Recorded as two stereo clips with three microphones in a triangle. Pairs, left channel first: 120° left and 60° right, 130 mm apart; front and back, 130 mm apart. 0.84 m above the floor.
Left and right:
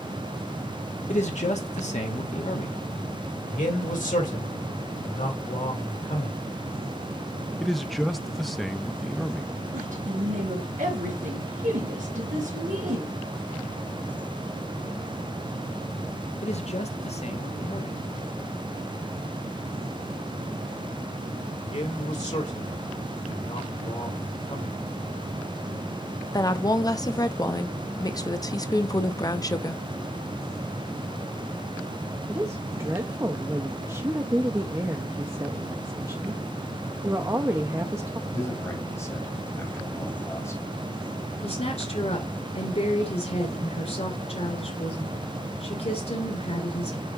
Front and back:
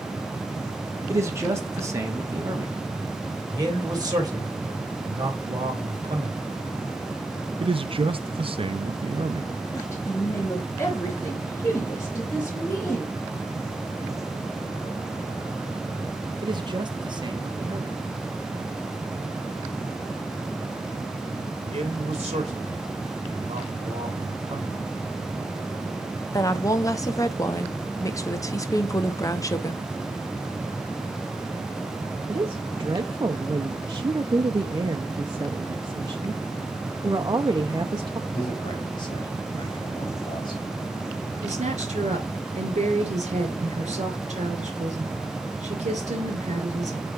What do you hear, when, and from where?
1.1 s a man speaking: 115° left, 1.8 m
3.5 s a man speaking: 120° left, 2.5 m
7.6 s a man speaking: 150° right, 0.5 m
9.7 s a woman speaking: 70° right, 3 m
16.4 s a man speaking: 135° left, 1.0 m
21.6 s a man speaking: 145° left, 2.5 m
26.3 s a woman speaking: 60° left, 0.7 m
32.3 s a woman speaking: 125° right, 0.6 m
38.3 s a man speaking: 55° left, 2 m
41.4 s a woman speaking: 155° left, 3 m